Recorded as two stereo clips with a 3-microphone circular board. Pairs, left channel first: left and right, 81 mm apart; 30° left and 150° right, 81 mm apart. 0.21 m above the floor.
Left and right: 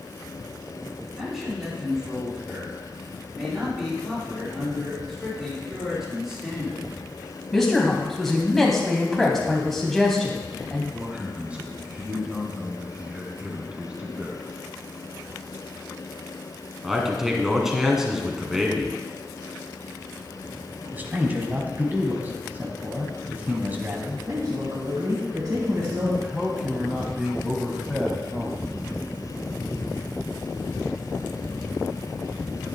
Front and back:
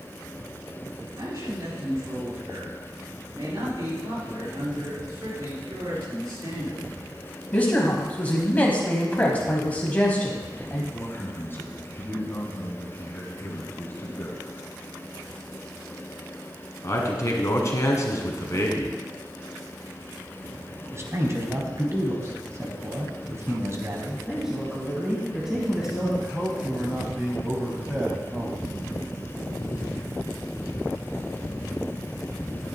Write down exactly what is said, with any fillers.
Action that controlled her may not be popular under a strictly Puritan standard. Mister Holmes was immensely impressed by this suggestion, and Washington said she did not know that he had activities to death. I could take no chances with the baby. The stranger got the doodles, said Ford, with humorous gravity. Thank you, Uncle Willie, for taking this note of hope you were not being overfed. Oh.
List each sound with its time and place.
1.0 s a man speaking: 175° right, 4.5 m
7.5 s a woman speaking: 10° left, 1.1 m
10.9 s a man speaking: 20° right, 1.8 m
16.8 s a man speaking: 5° right, 1.5 m
20.9 s a man speaking: 140° right, 1.3 m
24.3 s a man speaking: 70° right, 2 m
26.2 s a man speaking: 145° right, 1.1 m